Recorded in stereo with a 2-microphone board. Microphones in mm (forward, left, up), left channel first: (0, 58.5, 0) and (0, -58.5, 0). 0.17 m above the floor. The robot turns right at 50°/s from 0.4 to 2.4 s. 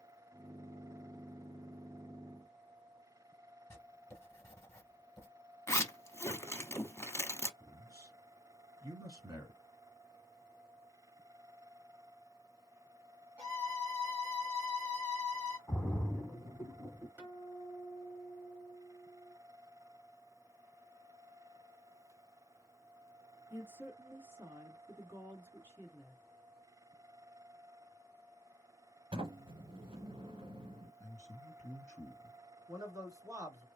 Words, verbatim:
You must marry. He had certainly sighed for the gods which he had left. I'm sorry to intrude. One of those swabs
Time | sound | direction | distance
3.7 | writing | 20° left (ahead or behind) | 1.1 m
5.7 | a zipper | 25° left (ahead or behind) | 0.6 m
7.6 | a man speaking | 30° right (ahead or behind) | 1.7 m
13.4 | a violin | 10° right (ahead or behind) | 1.7 m
15.7 | a splash | 15° left (ahead or behind) | 0.8 m
17.2 | a guitar | 15° right (ahead or behind) | 1.8 m
23.5 | a woman speaking | 20° right (ahead or behind) | 1.7 m
29.1 | a sliding door | 50° right (ahead or behind) | 1.1 m
31.0 | a man speaking | 25° left (ahead or behind) | 2 m
32.7 | a man speaking | 30° right (ahead or behind) | 1.4 m